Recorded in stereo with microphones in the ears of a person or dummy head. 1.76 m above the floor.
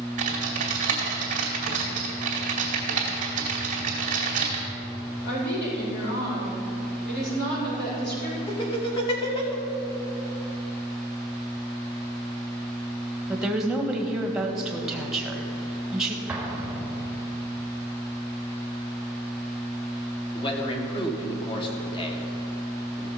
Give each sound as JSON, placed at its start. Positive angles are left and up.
{"t": 0.2, "sound": "typing on a keyboard", "side_deg": -40, "distance_m": 2.5}
{"t": 5.2, "sound": "a woman speaking", "side_deg": 60, "distance_m": 5.0}
{"t": 8.5, "sound": "laughter", "side_deg": 30, "distance_m": 2.5}
{"t": 13.3, "sound": "a woman speaking", "side_deg": -5, "distance_m": 1.5}
{"t": 16.3, "sound": "an explosion", "side_deg": -5, "distance_m": 1.5}
{"t": 20.3, "sound": "a man speaking", "side_deg": 25, "distance_m": 1.8}